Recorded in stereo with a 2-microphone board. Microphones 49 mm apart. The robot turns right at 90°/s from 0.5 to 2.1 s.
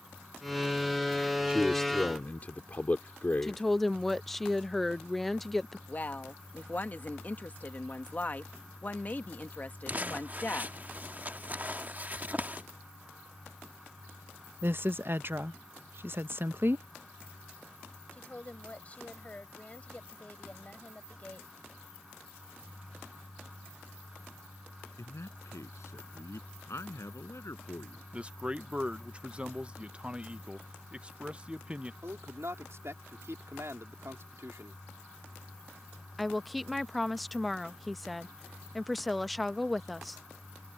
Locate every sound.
1.5 s a man speaking: 20° right; by 3.6 s 35° left
3.4 s a woman speaking: 5° left (ahead or behind)
5.9 s a woman speaking: 35° left (ahead or behind)
9.9 s crumpling: 35° right (ahead or behind)
14.6 s a woman speaking: 50° right (ahead or behind)
18.1 s a woman speaking: 30° left (ahead or behind)
25.0 s a man speaking: 75° left (ahead or behind)
28.1 s a man speaking: 25° right (ahead or behind)
32.0 s a man speaking: 70° right (ahead or behind)
36.2 s a woman speaking: centre (ahead or behind)